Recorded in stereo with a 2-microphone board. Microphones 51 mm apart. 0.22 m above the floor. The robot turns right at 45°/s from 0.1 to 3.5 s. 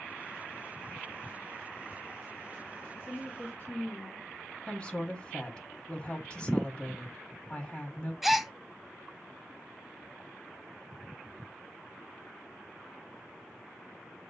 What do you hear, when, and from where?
3.0 s a woman speaking: 50° left (ahead or behind), 3 m; by 4.2 s 35° left (ahead or behind), 3 m
4.7 s a woman speaking: 15° left (ahead or behind), 1.6 m
8.2 s a gasp: 5° right (ahead or behind), 0.6 m